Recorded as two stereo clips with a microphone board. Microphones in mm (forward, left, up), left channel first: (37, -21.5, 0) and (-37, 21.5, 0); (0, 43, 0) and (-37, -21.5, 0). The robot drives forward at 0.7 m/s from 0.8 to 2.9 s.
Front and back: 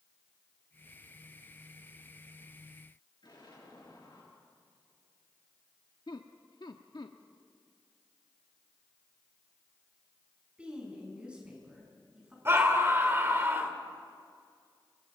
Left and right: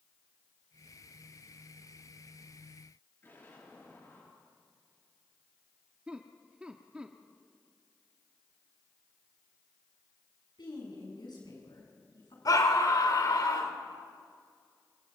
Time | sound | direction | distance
3.2 | an explosion | 5° left | 7.5 m
6.1 | laughter | 45° right | 0.9 m
10.6 | a woman speaking | 70° left | 7.5 m
12.4 | a scream | 90° left | 2.5 m